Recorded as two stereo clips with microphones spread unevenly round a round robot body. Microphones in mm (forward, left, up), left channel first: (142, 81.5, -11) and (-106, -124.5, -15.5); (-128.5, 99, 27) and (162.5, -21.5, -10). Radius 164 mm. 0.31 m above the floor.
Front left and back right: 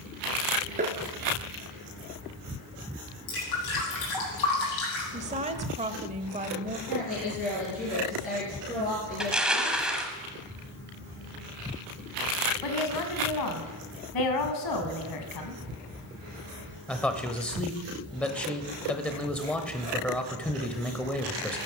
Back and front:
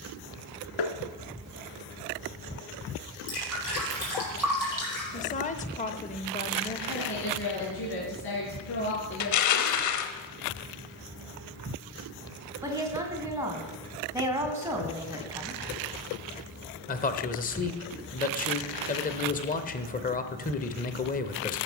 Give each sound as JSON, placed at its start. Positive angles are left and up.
{"t": 0.8, "sound": "tapping", "azimuth_deg": 155, "distance_m": 1.5}
{"t": 3.3, "sound": "dripping", "azimuth_deg": 65, "distance_m": 10.0}
{"t": 5.1, "sound": "a woman speaking", "azimuth_deg": -160, "distance_m": 0.8}
{"t": 6.9, "sound": "a woman speaking", "azimuth_deg": 105, "distance_m": 5.5}
{"t": 9.2, "sound": "crushing", "azimuth_deg": 135, "distance_m": 1.2}
{"t": 12.6, "sound": "a woman speaking", "azimuth_deg": 55, "distance_m": 2.5}
{"t": 16.9, "sound": "a man speaking", "azimuth_deg": 120, "distance_m": 0.9}